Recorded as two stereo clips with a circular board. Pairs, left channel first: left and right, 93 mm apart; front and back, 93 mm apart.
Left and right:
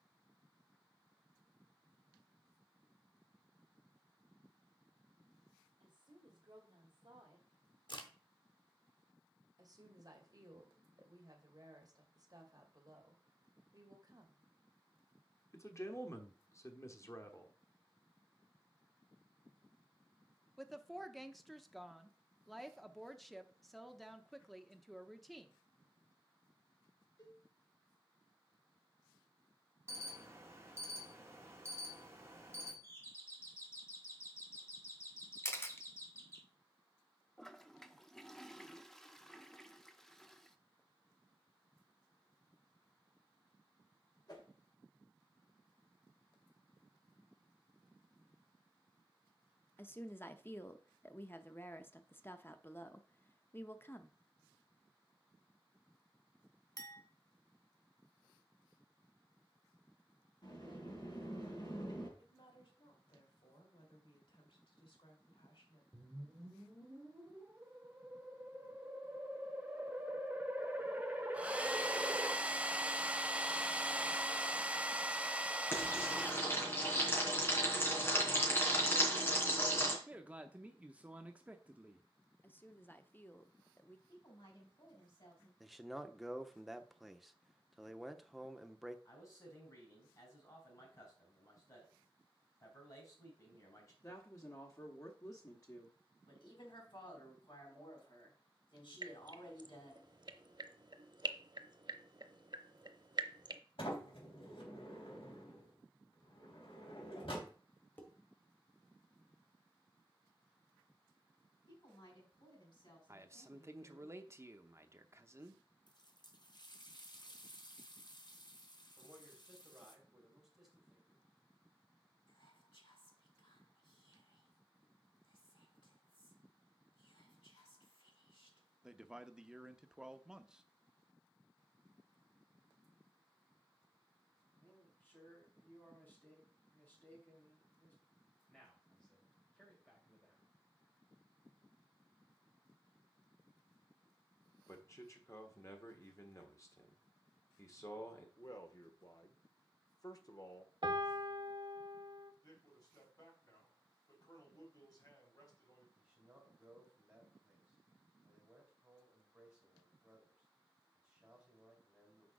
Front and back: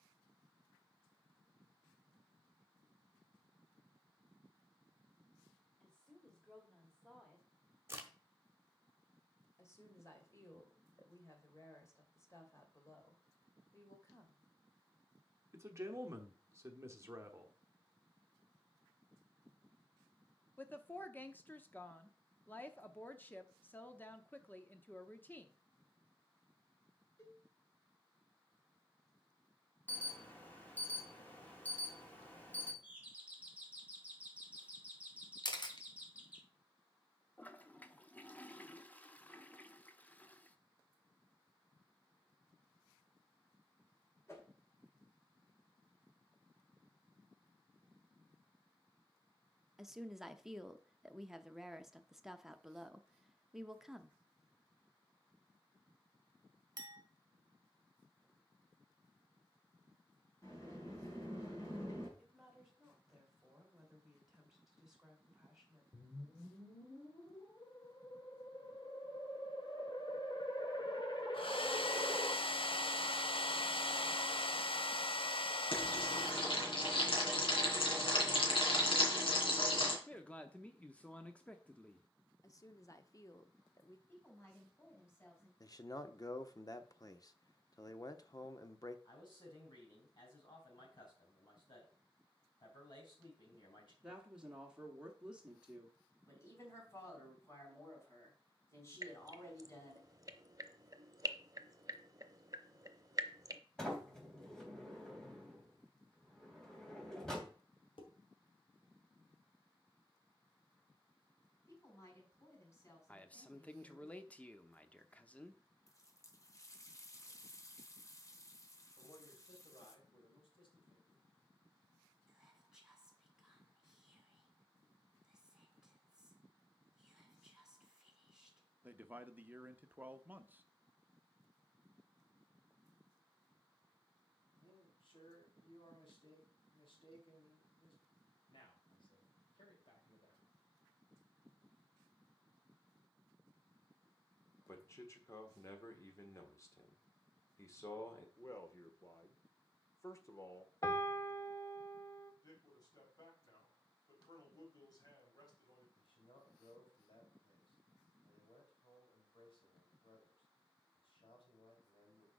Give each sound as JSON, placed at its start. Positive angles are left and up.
{"t": 5.8, "sound": "a woman speaking", "azimuth_deg": -80, "distance_m": 2.0}
{"t": 7.9, "sound": "a crack", "azimuth_deg": 120, "distance_m": 1.3}
{"t": 9.6, "sound": "a woman speaking", "azimuth_deg": -50, "distance_m": 2.5}
{"t": 15.5, "sound": "a man speaking", "azimuth_deg": 135, "distance_m": 1.2}
{"t": 20.6, "sound": "a woman speaking", "azimuth_deg": 5, "distance_m": 0.8}
{"t": 27.2, "sound": "a cowbell", "azimuth_deg": 55, "distance_m": 2.0}
{"t": 29.9, "sound": "an alarm", "azimuth_deg": -55, "distance_m": 2.0}
{"t": 32.8, "sound": "a doorbell", "azimuth_deg": 115, "distance_m": 1.6}
{"t": 35.4, "sound": "a camera shutter", "azimuth_deg": 30, "distance_m": 1.0}
{"t": 37.4, "sound": "a toilet flushing", "azimuth_deg": 15, "distance_m": 0.7}
{"t": 44.3, "sound": "a whoosh", "azimuth_deg": 55, "distance_m": 2.5}
{"t": 49.8, "sound": "a woman speaking", "azimuth_deg": 100, "distance_m": 0.7}
{"t": 56.8, "sound": "a clink", "azimuth_deg": 135, "distance_m": 1.4}
{"t": 60.4, "sound": "a sliding door", "azimuth_deg": 55, "distance_m": 4.0}
{"t": 62.2, "sound": "a woman speaking", "azimuth_deg": 95, "distance_m": 3.5}
{"t": 65.9, "sound": "a whoosh", "azimuth_deg": -20, "distance_m": 1.7}
{"t": 71.3, "sound": "a hair dryer", "azimuth_deg": -15, "distance_m": 0.7}
{"t": 75.7, "sound": "frying", "azimuth_deg": 25, "distance_m": 2.5}
{"t": 80.1, "sound": "a man speaking", "azimuth_deg": -45, "distance_m": 0.7}
{"t": 82.4, "sound": "a woman speaking", "azimuth_deg": 30, "distance_m": 0.8}
{"t": 84.1, "sound": "a woman speaking", "azimuth_deg": 65, "distance_m": 4.5}
{"t": 85.6, "sound": "a man speaking", "azimuth_deg": 0, "distance_m": 0.8}
{"t": 89.0, "sound": "a man speaking", "azimuth_deg": 40, "distance_m": 4.0}
{"t": 94.0, "sound": "a woman speaking", "azimuth_deg": 105, "distance_m": 1.4}
{"t": 96.3, "sound": "a man speaking", "azimuth_deg": 60, "distance_m": 5.0}
{"t": 99.0, "sound": "dripping", "azimuth_deg": -130, "distance_m": 0.7}
{"t": 103.8, "sound": "a sliding door", "azimuth_deg": 85, "distance_m": 3.5}
{"t": 108.0, "sound": "dishes clattering", "azimuth_deg": 20, "distance_m": 1.8}
{"t": 111.7, "sound": "a woman speaking", "azimuth_deg": 55, "distance_m": 5.0}
{"t": 113.1, "sound": "a man speaking", "azimuth_deg": -60, "distance_m": 0.8}
{"t": 115.9, "sound": "a running tap", "azimuth_deg": 55, "distance_m": 1.1}
{"t": 119.0, "sound": "a man speaking", "azimuth_deg": -5, "distance_m": 3.5}
{"t": 122.3, "sound": "whispering", "azimuth_deg": 100, "distance_m": 2.5}
{"t": 128.8, "sound": "a man speaking", "azimuth_deg": -160, "distance_m": 0.6}
{"t": 134.5, "sound": "a man speaking", "azimuth_deg": 20, "distance_m": 3.5}
{"t": 138.5, "sound": "a man speaking", "azimuth_deg": 10, "distance_m": 3.0}
{"t": 144.7, "sound": "a man speaking", "azimuth_deg": 45, "distance_m": 1.8}
{"t": 148.4, "sound": "a man speaking", "azimuth_deg": 50, "distance_m": 1.3}
{"t": 150.8, "sound": "a piano", "azimuth_deg": -55, "distance_m": 0.7}
{"t": 152.4, "sound": "a man speaking", "azimuth_deg": 45, "distance_m": 4.0}
{"t": 156.0, "sound": "a man speaking", "azimuth_deg": -10, "distance_m": 3.5}